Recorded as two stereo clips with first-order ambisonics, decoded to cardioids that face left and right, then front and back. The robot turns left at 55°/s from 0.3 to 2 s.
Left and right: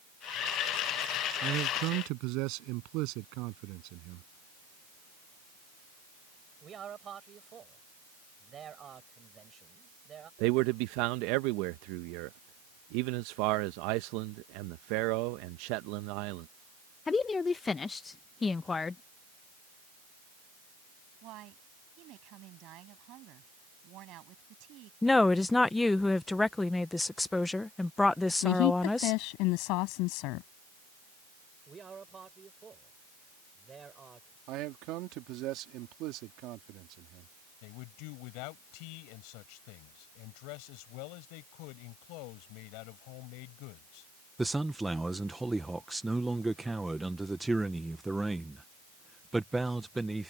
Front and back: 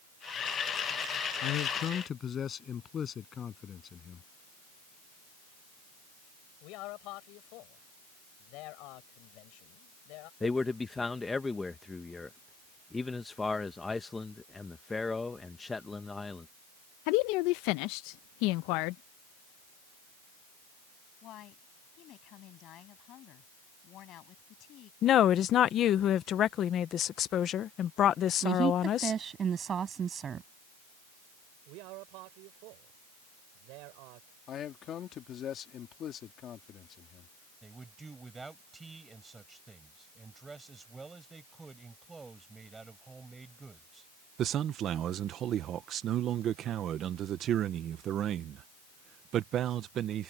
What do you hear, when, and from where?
1.4 s a man speaking: 30° right; by 4.2 s 65° right
6.6 s a man speaking: 25° right
10.4 s a man speaking: 80° right
17.1 s a woman speaking: 15° left
21.2 s a woman speaking: 50° right
25.0 s a woman speaking: 15° left
28.4 s a woman speaking: 115° left
31.7 s a man speaking: 160° right
34.5 s a man speaking: 55° right
37.6 s a man speaking: 100° left
44.4 s a man speaking: 170° right